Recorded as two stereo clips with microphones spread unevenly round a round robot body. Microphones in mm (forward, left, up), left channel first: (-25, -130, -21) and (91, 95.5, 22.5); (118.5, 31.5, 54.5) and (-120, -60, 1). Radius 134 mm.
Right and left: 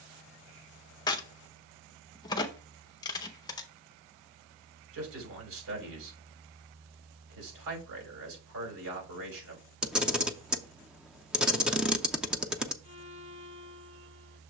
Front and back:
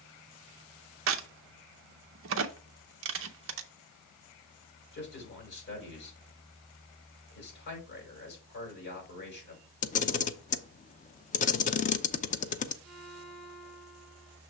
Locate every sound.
1.1 s a crack: 170° left, 0.6 m
4.9 s a man speaking: 75° left, 4.5 m
9.8 s a camera shutter: 40° right, 0.5 m
12.8 s a violin: 130° left, 1.1 m